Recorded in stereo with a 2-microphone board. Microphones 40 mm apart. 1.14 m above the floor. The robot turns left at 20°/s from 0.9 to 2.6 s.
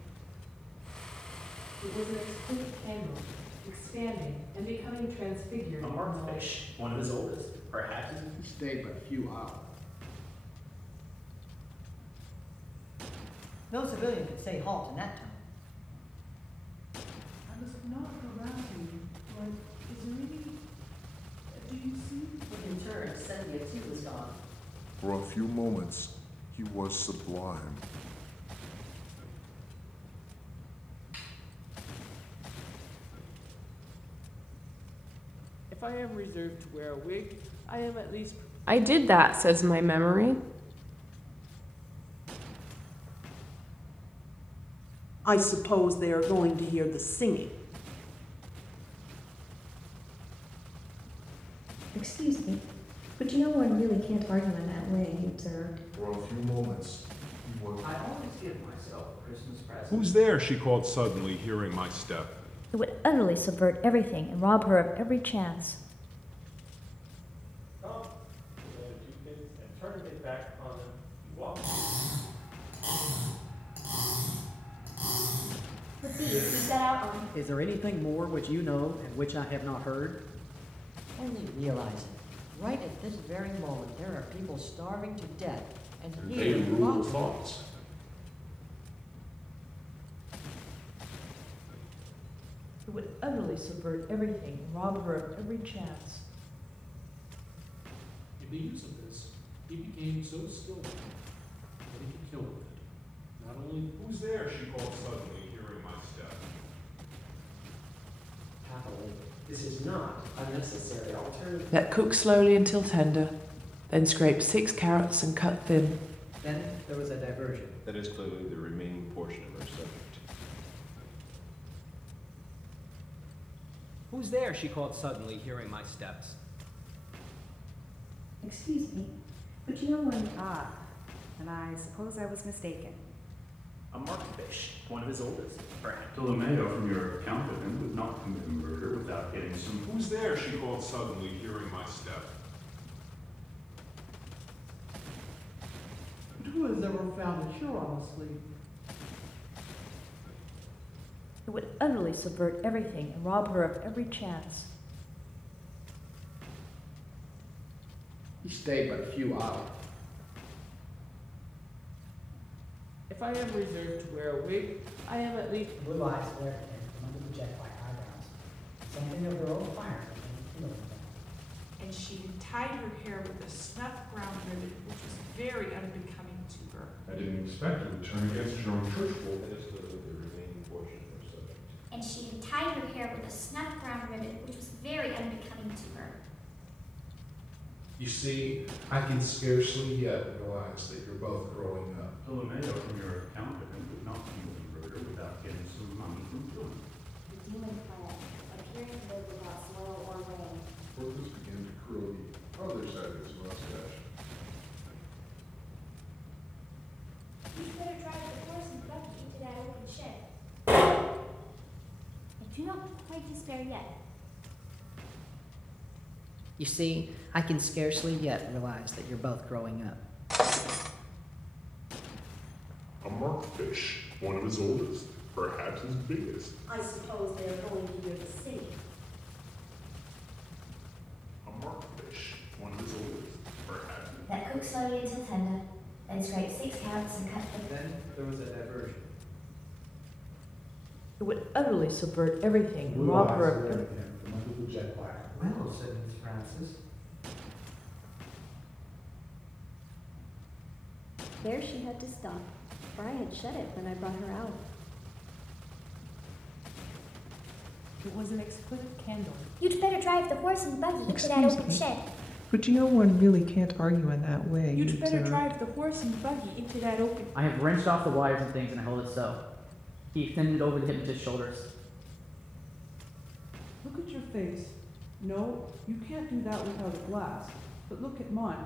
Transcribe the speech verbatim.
It was an extinct candle, expanding and becoming transfigured. A markfish, one of his oldest, perhaps. He stayed but a few hours. No civilian could say halt in that time. I must not around you, but is there any... Do you see? We can turn, suddenly a tube was gone. For a few moments, he was sublime. If I am reserved to wear a wig, I am at least... I did that, says my memory. I suppose they are going to hear the singing. Excuse me, but you know one really can't argue in that way, he observed. For a few moments, he was... I always give myself a Christmas present. Who's there? She called suddenly, hearing my step. It would utterly subvert everything and rob her of every chance. Oh, the other two kids, and turning his back upon them, he walked. Let's see, is that out on? Is there anything more which you know and which I have not heard? Only realize it. Right at this very moment, there are people starving to death, and, and here they rule the thoughts. It would utterly subvert everything and rob her of every chance. In the use of this, he became so skillful that he could kill with it. Not only... Who's there? She called suddenly, hearing my step. Happily, this is not a necessary alternative. Let cook slowly until tender, then scrape six carrots and cut thin. Then there was a diversion. That is clearly the remaining portion of our subject. Who's there? She called suddenly, hearing my steps. Excuse me, but you know when... Ah, and I suppose I was mistaken. A markfish, one of his oldest, perhaps. Ptolemaio, from your account of him, would not commit murder without getting some... Who's there? She called suddenly, hearing my step. But who has ever found a cure, honestly? It would utterly subvert everything and rob her of every chance. He stayed but a few hours. If I am reserved to wear a wig, I am at least... Blue eyes flare at him from under the jet-black eyebrows. Something of her own fire came them. And she had tied her hair with a snuff brown ribbon, which was very unbecoming to her. I didn't expect it would turn against her own churchwoman. That is clearly the remaining portion of her subject. And she had tied her hair with a snuff brown ribbon, which was very unbecoming to her. You see, I can scarcely yet realize that you're both growing up. Ptolemaio, from your account of him, would not commit murder without getting some money from Philip. The demon plant, appearing to live without soil or rain. Porthos began to curl the other side of his mustache. You'd better drive the horse and buggy to that open shed. I do not quite despair yet. You see, I can scarcely yet realize that you're both growing up. A markfish, one of his oldest, perhaps his biggest. I suppose they are going to hear the singing. A markfish, one of his oldest, perhaps. Let cook slowly until tender, then scrape six carrots and cut them. Then there was a diversion. It would utterly subvert everything and rob her of everything. From under the jet black. Well, said Miss Francis. There she had to stop, for I had shut it when I brought her out. It was an exquisite candle. You'd better drive the horse and buggy into that open shed. But you know one really can't argue in that way. You'd better uh... drive the horse and buggy into that open... I have wrenched off the wires and things and I hold it so. He extended it over the hypnotist's shoulders. Look at your face. No, you can't do that without a glass, but look at mine.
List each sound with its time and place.
1.8 s a woman speaking: 75° right (ahead or behind), 6 m; by 6.7 s 85° right, 6 m
5.8 s a man speaking: 70° right (ahead or behind), 3.5 m
8.4 s a man speaking: 40° left (ahead or behind), 2 m
13.7 s a man speaking: 45° left (ahead or behind), 1.7 m
17.5 s a woman speaking: 15° right (ahead or behind), 2.5 m
22.5 s a woman speaking: 85° right, 6.5 m
25.0 s a man speaking: 85° left, 0.7 m
31.1 s a snare drum: 50° right (ahead or behind), 3.5 m
35.7 s a woman speaking: 80° left, 0.8 m
38.7 s a woman speaking: 70° right (ahead or behind), 0.5 m
45.2 s a woman speaking: 75° left (ahead or behind), 0.8 m
52.0 s a woman speaking: 20° left (ahead or behind), 1.5 m
56.0 s a man speaking: 10° right (ahead or behind), 4 m
57.8 s a man speaking: 85° right, 4.5 m
59.9 s a man speaking: 25° right (ahead or behind), 0.6 m
62.7 s a woman speaking: 50° left (ahead or behind), 0.7 m
67.8 s a man speaking: 70° right (ahead or behind), 6 m
71.6 s cutlery clinking: 60° right (ahead or behind), 3.5 m
76.0 s a woman speaking: 75° right (ahead or behind), 3 m
77.3 s a man speaking: 80° left, 0.7 m
81.2 s a man speaking: 20° right (ahead or behind), 1.3 m
86.2 s a man speaking: centre (ahead or behind), 2.5 m
92.9 s a woman speaking: 30° right (ahead or behind), 1.3 m
98.4 s a man speaking: 35° right (ahead or behind), 2.5 m
104.0 s a man speaking: 60° right (ahead or behind), 4.5 m
108.6 s a woman speaking: 60° right (ahead or behind), 5 m
111.7 s a woman speaking: 35° right (ahead or behind), 0.7 m
116.4 s a man speaking: 15° right (ahead or behind), 2 m
117.9 s a man speaking: 10° right (ahead or behind), 1.8 m
124.1 s a man speaking: 35° right (ahead or behind), 0.8 m
128.4 s a woman speaking: 60° right (ahead or behind), 5.5 m
130.4 s a woman speaking: 40° right (ahead or behind), 1.2 m
133.9 s a man speaking: 75° right (ahead or behind), 2.0 m
136.1 s a man speaking: 65° right (ahead or behind), 4 m
139.9 s a man speaking: 15° right (ahead or behind), 3 m
146.4 s a woman speaking: 55° right (ahead or behind), 2.5 m
151.5 s a woman speaking: 50° left (ahead or behind), 0.9 m
158.4 s a man speaking: 45° right (ahead or behind), 2 m
163.1 s a woman speaking: 70° right (ahead or behind), 1.4 m
165.8 s a man speaking: 10° right (ahead or behind), 4.5 m
171.8 s a woman speaking: 5° right (ahead or behind), 3 m
177.1 s a man speaking: 55° right (ahead or behind), 5 m
179.4 s a man speaking: 75° right (ahead or behind), 3 m
181.9 s a woman speaking: 5° right (ahead or behind), 3.5 m
188.0 s a man speaking: 70° right (ahead or behind), 6.5 m
192.2 s a man speaking: 60° right (ahead or behind), 5.5 m
197.3 s a woman speaking: 50° right (ahead or behind), 3 m
201.0 s a man speaking: 85° right, 5 m
207.5 s a woman speaking: 60° right (ahead or behind), 4 m
210.7 s knocking: 75° right (ahead or behind), 2.5 m
212.4 s a woman speaking: 75° right (ahead or behind), 1.6 m
216.6 s a man speaking: 35° right (ahead or behind), 0.6 m
220.3 s a drawer: 5° right (ahead or behind), 0.6 m
223.0 s a man speaking: 10° right (ahead or behind), 2 m
226.7 s a woman speaking: 60° right (ahead or behind), 5.5 m
231.4 s a man speaking: 30° right (ahead or behind), 3.5 m
234.3 s a woman speaking: 50° right (ahead or behind), 6 m
237.7 s a man speaking: 80° right, 3.5 m
241.2 s a woman speaking: 35° left (ahead or behind), 1.2 m
242.8 s a man speaking: 80° right, 3 m
245.3 s a man speaking: 65° right (ahead or behind), 5.5 m
251.4 s a woman speaking: 45° left (ahead or behind), 1.3 m
258.0 s a woman speaking: 70° left (ahead or behind), 1.2 m
259.6 s a woman speaking: 75° left (ahead or behind), 1.1 m
261.1 s a woman speaking: 25° left (ahead or behind), 0.7 m
264.8 s a woman speaking: 65° right (ahead or behind), 1.2 m
267.4 s a man speaking: 75° right (ahead or behind), 0.9 m
273.8 s a woman speaking: 20° right (ahead or behind), 1.1 m